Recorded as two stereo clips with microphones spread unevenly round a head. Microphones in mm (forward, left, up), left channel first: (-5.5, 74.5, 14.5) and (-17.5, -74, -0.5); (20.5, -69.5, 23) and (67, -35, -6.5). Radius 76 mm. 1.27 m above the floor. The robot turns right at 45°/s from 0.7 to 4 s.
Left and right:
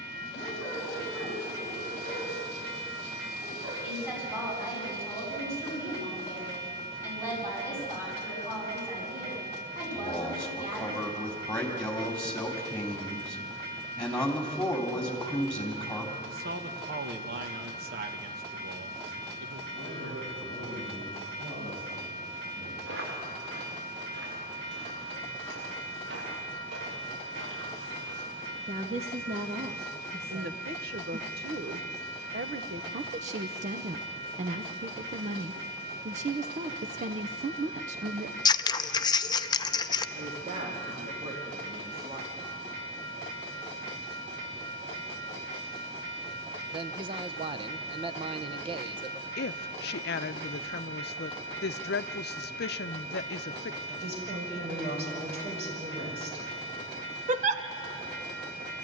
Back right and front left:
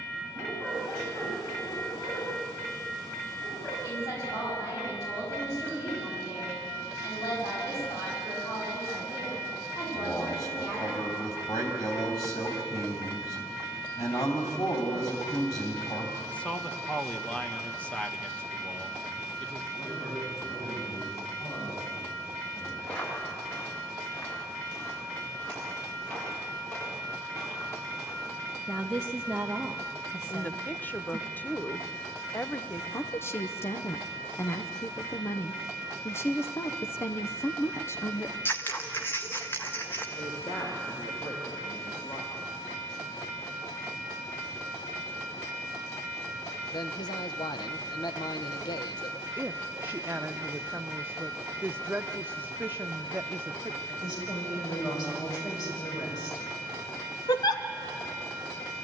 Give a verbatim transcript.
Insects crawl at night in twelve and two feet long hair, and lead larvae spawn through a collar inside hair. Hi, do you want some? Walls were Yeah. covered with bright yellow silk hangings, and on the floor was a crimson carpet. I saw the collie lying on its side against the wall. It was wondering if the woman was. Now this is not all. In the picture book too, everything. How could she stand up and ask people for money when she herself was spending so much on her? And the staff was the brick in the slot. Then his eyes widened and met mine in a gaze that... If, she added with a tremulous lip, this dreadful suspicion that is a quick... This only we lost all trace of the rest.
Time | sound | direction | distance
0.3 | a squeak | 60° left | 8 m
3.8 | a woman speaking | 175° right | 8 m
9.9 | a man speaking | 170° left | 3.5 m
16.3 | a man speaking | 70° right | 1.4 m
19.7 | a man speaking | 140° right | 9.5 m
22.8 | footsteps | 100° right | 9.5 m
28.7 | a woman speaking | 45° right | 1.2 m
30.3 | a woman speaking | 75° right | 1.0 m
32.9 | a woman speaking | 80° right | 0.8 m
38.5 | scissors | 150° left | 0.5 m
40.1 | a man speaking | 145° right | 3 m
46.7 | a man speaking | 150° right | 0.9 m
49.4 | a woman speaking | 105° left | 0.6 m
53.9 | a woman speaking | 145° right | 6 m
57.3 | a giggle | 130° right | 1.0 m